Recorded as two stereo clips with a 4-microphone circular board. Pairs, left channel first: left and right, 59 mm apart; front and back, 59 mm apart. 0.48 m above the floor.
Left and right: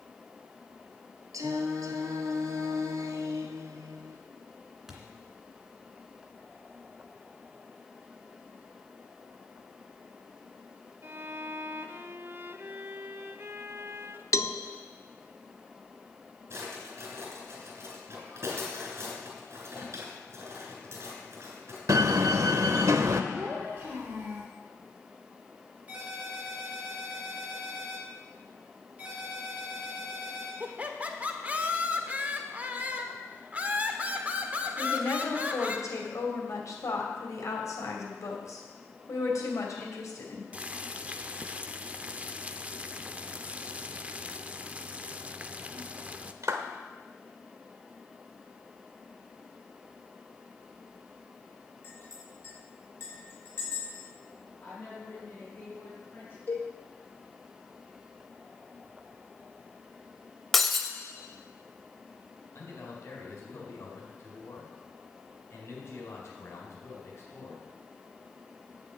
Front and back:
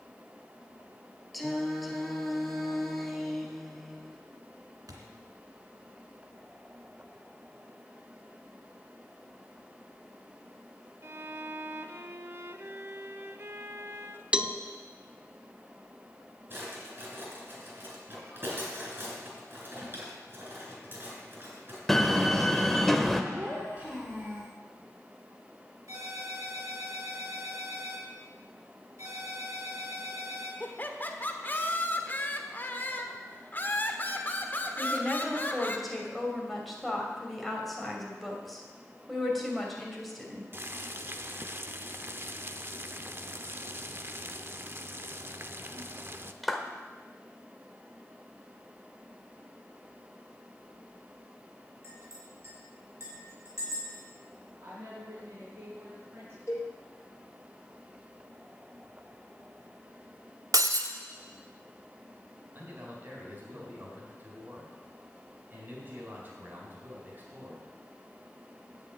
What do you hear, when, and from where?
1.3 s singing: 90° right, 1.4 m
4.9 s a thud: 175° right, 2 m
11.0 s a violin: 135° right, 0.6 m
14.3 s a cowbell: 110° left, 0.6 m
16.5 s a drawer: 130° right, 3.5 m
21.9 s a door slam: 85° right, 0.9 m
23.3 s a child speaking: 130° right, 1.2 m
25.9 s a ringtone: 160° right, 4.5 m
30.6 s laughter: 40° right, 1.3 m
34.8 s a woman speaking: 90° left, 2.5 m
40.5 s boiling: 150° right, 0.6 m
46.4 s a clap: 90° right, 1.1 m
51.8 s a clink: 140° left, 4.5 m
54.6 s a woman speaking: 140° left, 4 m
56.5 s a cowbell: 40° left, 2.5 m
60.5 s breaking glass: 175° left, 0.9 m
62.5 s a man speaking: 125° left, 4 m